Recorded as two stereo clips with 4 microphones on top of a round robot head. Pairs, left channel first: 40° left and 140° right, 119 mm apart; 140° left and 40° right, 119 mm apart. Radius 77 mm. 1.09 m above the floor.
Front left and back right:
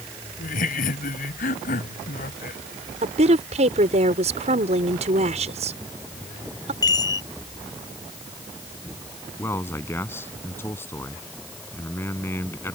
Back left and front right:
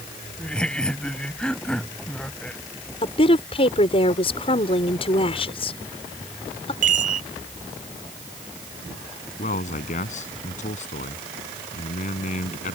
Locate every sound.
0.4 s laughter: 55° left
3.0 s a woman speaking: 175° right
6.8 s a chime: 20° right
9.4 s a man speaking: 115° left